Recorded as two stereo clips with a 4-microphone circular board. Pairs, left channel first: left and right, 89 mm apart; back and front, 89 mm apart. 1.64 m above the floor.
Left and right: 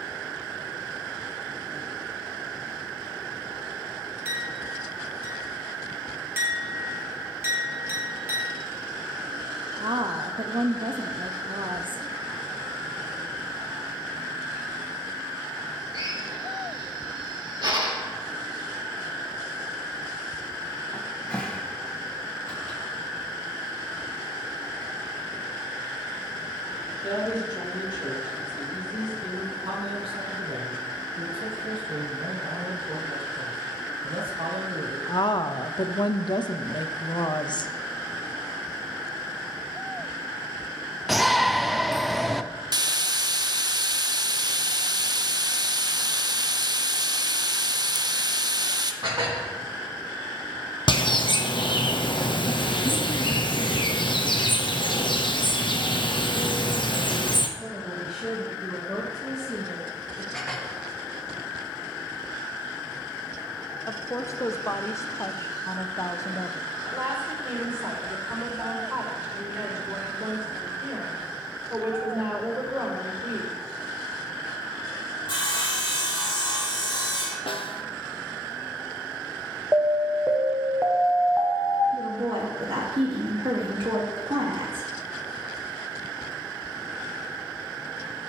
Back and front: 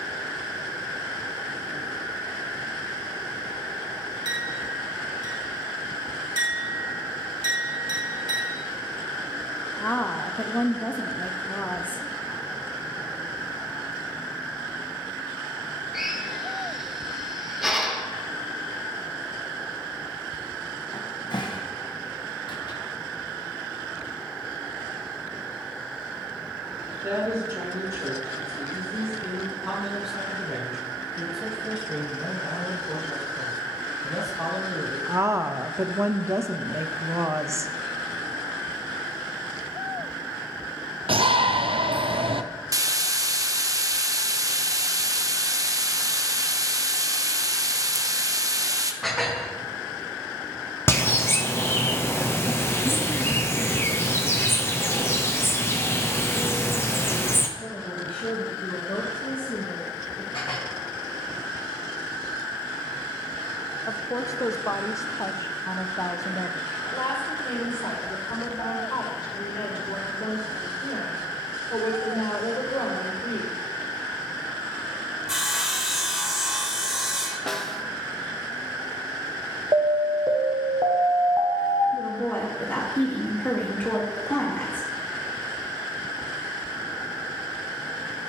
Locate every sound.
4.2 s a clink: 25° right, 3 m
9.8 s a woman speaking: 110° right, 0.7 m
15.9 s a drill: 85° right, 2.0 m
20.9 s a cupboard door: 165° left, 1.0 m
26.9 s a woman speaking: 55° left, 2.5 m
29.6 s a man speaking: 85° right, 1.6 m
35.1 s a woman speaking: 60° left, 0.6 m
41.1 s a shout: straight ahead, 0.6 m
42.7 s frying: 50° right, 0.6 m
49.0 s dishes clattering: 95° right, 1.9 m
50.9 s a bird: 115° left, 0.7 m
57.6 s a woman speaking: 175° right, 1.7 m
60.3 s dishes clattering: 175° left, 1.7 m
63.9 s a woman speaking: 135° left, 0.6 m
66.8 s a woman speaking: 155° right, 5 m
75.3 s sawing: 80° left, 2.5 m
77.5 s a snare drum: 95° left, 0.6 m
79.7 s an alarm: 25° right, 0.9 m
81.9 s a woman speaking: 115° right, 2.5 m